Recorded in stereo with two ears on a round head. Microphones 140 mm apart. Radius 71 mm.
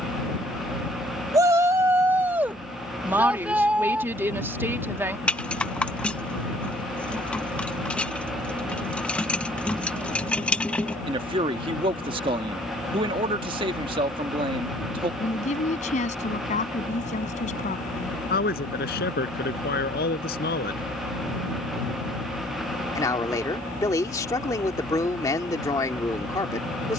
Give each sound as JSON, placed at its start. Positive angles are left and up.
{"t": 1.3, "sound": "a shout", "side_deg": -20}
{"t": 3.0, "sound": "a woman speaking", "side_deg": -15}
{"t": 5.3, "sound": "a rattle", "side_deg": 5}
{"t": 11.1, "sound": "a man speaking", "side_deg": -30}
{"t": 15.2, "sound": "a woman speaking", "side_deg": 50}
{"t": 18.3, "sound": "a man speaking", "side_deg": 65}
{"t": 22.9, "sound": "a man speaking", "side_deg": 20}